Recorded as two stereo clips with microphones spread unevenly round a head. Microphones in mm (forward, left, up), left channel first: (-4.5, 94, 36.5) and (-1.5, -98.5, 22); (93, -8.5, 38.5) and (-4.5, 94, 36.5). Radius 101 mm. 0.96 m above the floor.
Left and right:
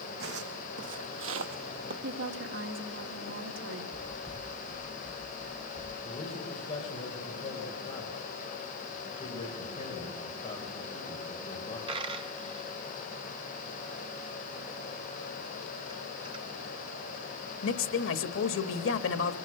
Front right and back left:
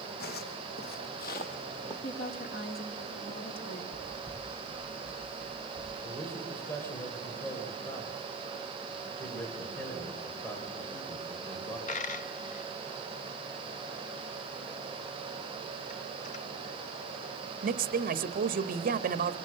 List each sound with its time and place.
0.2 s footsteps: 50° right, 3 m; by 1.9 s 110° right, 1.4 m
2.0 s a woman speaking: 70° right, 2.5 m
3.9 s footsteps: 15° right, 6.5 m; by 5.9 s 10° right, 8 m
6.0 s a man speaking: 30° left, 5 m
11.9 s a dropped coin: 25° right, 1.1 m
17.6 s a man speaking: 115° left, 1.3 m